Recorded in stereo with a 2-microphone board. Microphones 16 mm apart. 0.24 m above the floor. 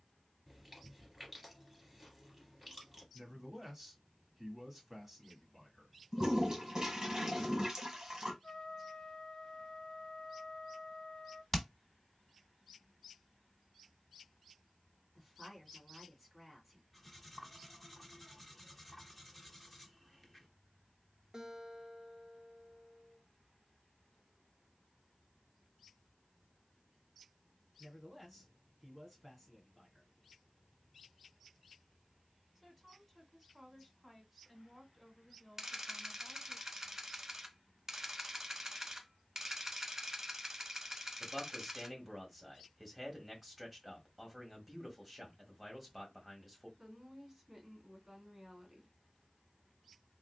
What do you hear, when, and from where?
0.5 s chewing: 10° right (ahead or behind), 2.5 m
3.1 s a man speaking: 20° right (ahead or behind), 1.4 m
6.1 s a toilet flushing: 40° right (ahead or behind), 1.3 m
8.4 s a trumpet: 75° left (ahead or behind), 0.9 m
11.5 s hammering: 15° left (ahead or behind), 1.0 m
15.2 s a woman speaking: 10° right (ahead or behind), 2.5 m
16.9 s cutlery clinking: 5° left (ahead or behind), 1.1 m
21.3 s a guitar: 45° right (ahead or behind), 0.9 m
27.8 s a man speaking: 5° right (ahead or behind), 1.9 m
32.5 s a woman speaking: 10° right (ahead or behind), 2 m
35.6 s a camera shutter: 30° right (ahead or behind), 0.9 m
41.2 s a man speaking: 15° right (ahead or behind), 1.5 m
46.8 s a woman speaking: 35° right (ahead or behind), 2.5 m